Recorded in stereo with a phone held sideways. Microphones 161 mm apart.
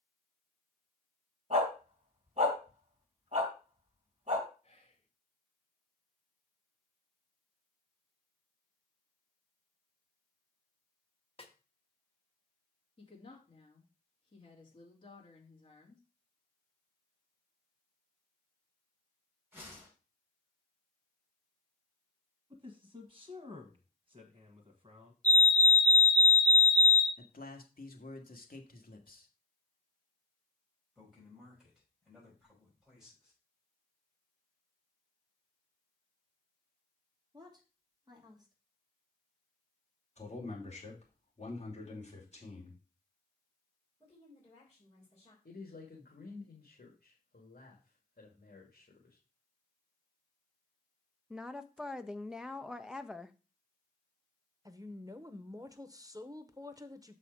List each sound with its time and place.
1.5 s a dog barking: 45° right (ahead or behind), 2.5 m
4.6 s whispering: 40° left (ahead or behind), 1.3 m
11.4 s a snare drum: 35° left (ahead or behind), 0.9 m
13.0 s a woman speaking: 30° left (ahead or behind), 2.5 m
19.5 s a whoosh: 15° right (ahead or behind), 5 m
22.5 s a man speaking: 35° right (ahead or behind), 1.1 m
25.2 s a fire alarm: 25° right (ahead or behind), 3 m
27.2 s a man speaking: 65° left (ahead or behind), 1.3 m
30.9 s a man speaking: 5° right (ahead or behind), 5 m
37.3 s a woman speaking: 25° right (ahead or behind), 2.5 m
40.2 s a man speaking: 45° left (ahead or behind), 2.5 m
44.0 s a woman speaking: 15° left (ahead or behind), 3.5 m
45.5 s a man speaking: 80° left, 1.7 m
51.3 s a woman speaking: 5° right (ahead or behind), 0.5 m
54.6 s a woman speaking: 20° right (ahead or behind), 0.7 m